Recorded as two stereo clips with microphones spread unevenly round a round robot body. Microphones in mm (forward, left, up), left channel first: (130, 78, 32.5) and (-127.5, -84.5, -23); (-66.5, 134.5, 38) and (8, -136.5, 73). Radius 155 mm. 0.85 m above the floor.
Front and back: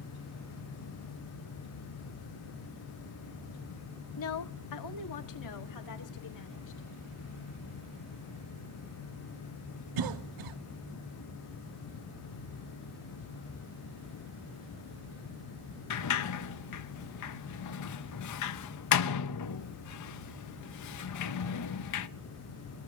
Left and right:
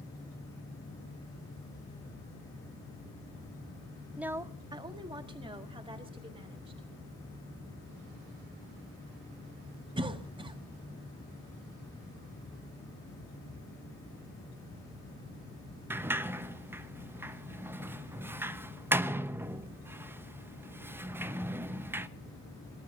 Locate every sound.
4.2 s a woman speaking: 25° left, 0.6 m; by 6.9 s straight ahead, 4 m
10.0 s a cough: 150° right, 1.4 m
15.9 s a sliding door: 15° left, 0.7 m